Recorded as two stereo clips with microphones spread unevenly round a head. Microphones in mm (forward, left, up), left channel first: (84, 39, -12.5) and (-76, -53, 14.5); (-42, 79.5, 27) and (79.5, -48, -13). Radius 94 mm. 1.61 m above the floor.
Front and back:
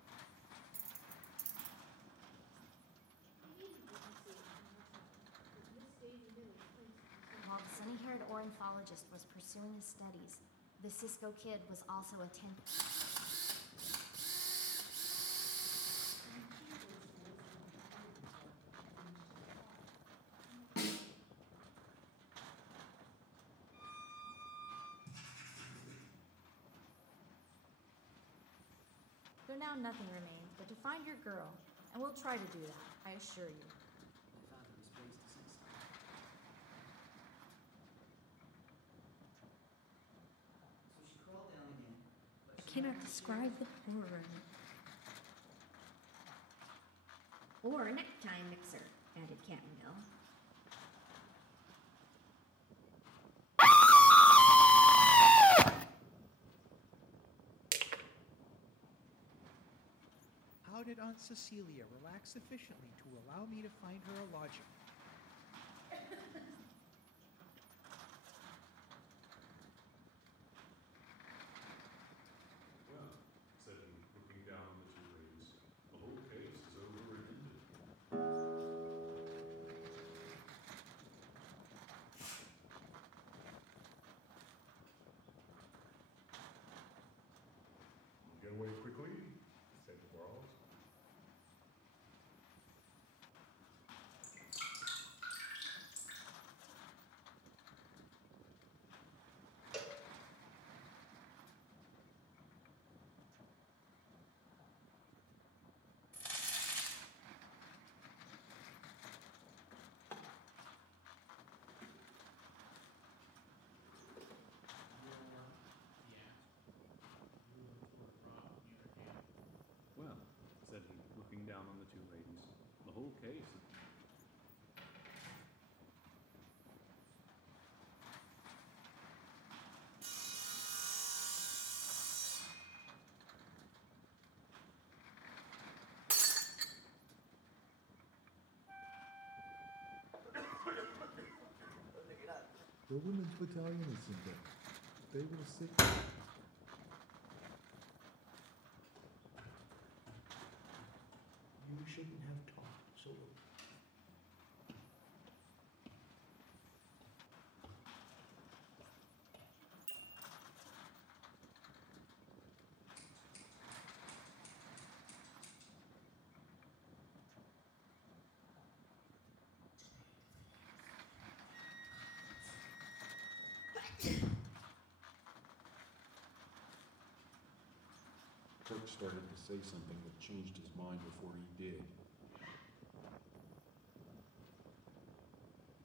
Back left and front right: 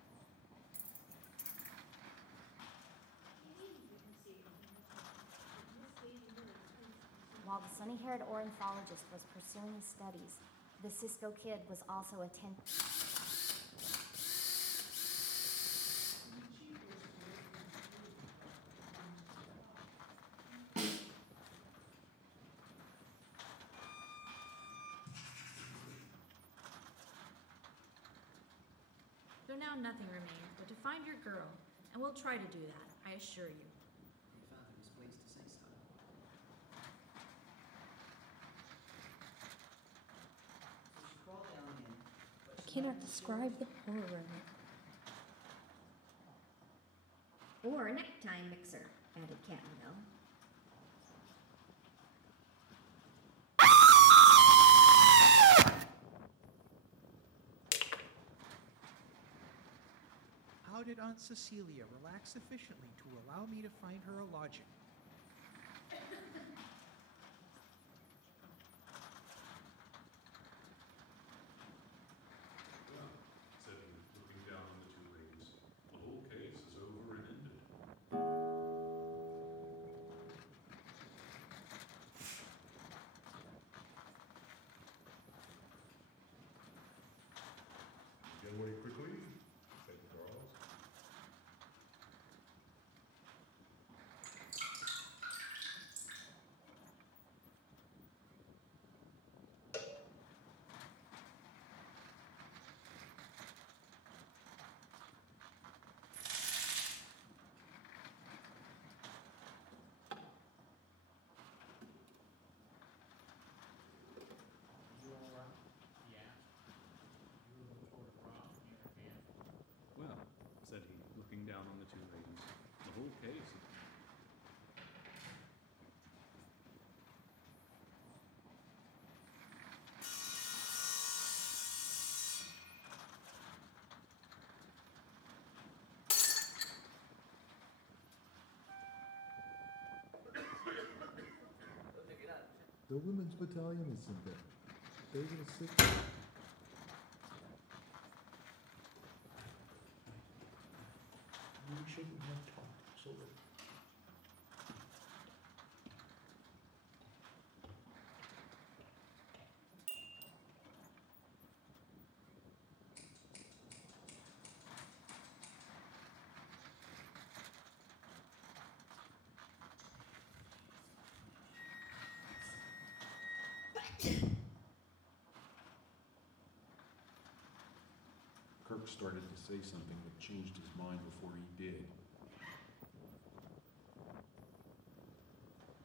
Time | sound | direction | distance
0.7 | keys jangling | 135° right | 0.7 m
3.4 | a woman speaking | 140° left | 2 m
7.4 | a woman speaking | 40° left | 0.9 m
12.7 | a drill | 140° left | 3 m
16.2 | a woman speaking | 35° right | 6.5 m
20.8 | a snare drum | 5° left | 2 m
23.7 | a violin | 130° left | 1.7 m
25.1 | writing | 100° left | 6 m
29.5 | a woman speaking | 80° right | 0.8 m
34.3 | a man speaking | 45° right | 3.5 m
40.9 | a man speaking | 45° left | 5 m
42.6 | a woman speaking | 20° left | 0.6 m
47.6 | a woman speaking | 115° right | 0.9 m
53.6 | a scream | 50° right | 0.5 m
57.7 | crushing | 165° left | 0.8 m
60.6 | a man speaking | 15° right | 0.5 m
65.9 | a giggle | 135° left | 5 m
72.9 | a man speaking | 135° left | 7.5 m
78.1 | a guitar | 70° right | 1.8 m
82.1 | tearing paper | 25° right | 8.5 m
88.3 | a man speaking | 105° left | 3 m
94.2 | dripping | 5° right | 7 m
99.7 | a cowbell | 145° left | 1.2 m
106.1 | crumpling | 50° right | 3.5 m
109.7 | a drawer | 50° right | 1.4 m
114.8 | a man speaking | 35° left | 5.5 m
120.0 | a man speaking | 110° left | 0.7 m
123.7 | a cupboard door | 5° right | 5.5 m
130.0 | sawing | 150° left | 3 m
136.1 | breaking glass | 140° left | 1.0 m
138.7 | a flute | 75° right | 0.5 m
140.1 | a cough | 80° right | 0.8 m
142.9 | a man speaking | straight behind | 0.6 m
145.8 | a door slam | 110° left | 1.0 m
148.9 | running footsteps | 115° left | 4 m
151.6 | a man speaking | 10° left | 1.8 m
153.4 | a microwave | 30° left | 5.5 m
154.7 | footsteps | 55° right | 2.5 m
159.9 | a chime | 100° right | 0.7 m
162.9 | scissors | 55° left | 5 m
169.8 | whispering | 40° right | 4.5 m
171.5 | a flute | 35° left | 3.5 m
173.8 | a sneeze | 80° left | 0.5 m
178.7 | a man speaking | 140° left | 2.0 m
182.3 | a zipper | 40° left | 4.5 m